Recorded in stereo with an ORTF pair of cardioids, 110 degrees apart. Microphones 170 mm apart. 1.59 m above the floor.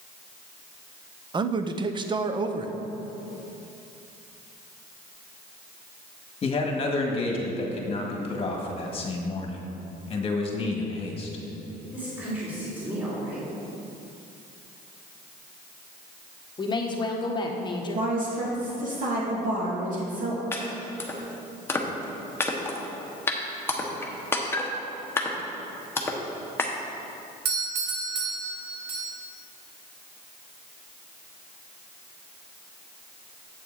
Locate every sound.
1.3 s a man speaking: 30° right, 0.8 m
6.4 s a man speaking: 35° left, 1.9 m
11.9 s a woman speaking: 10° right, 3 m
16.6 s a woman speaking: 25° left, 1.4 m
17.9 s a woman speaking: 50° right, 2.5 m
20.5 s chopping: 15° left, 1.4 m
27.4 s a doorbell: 65° right, 1.8 m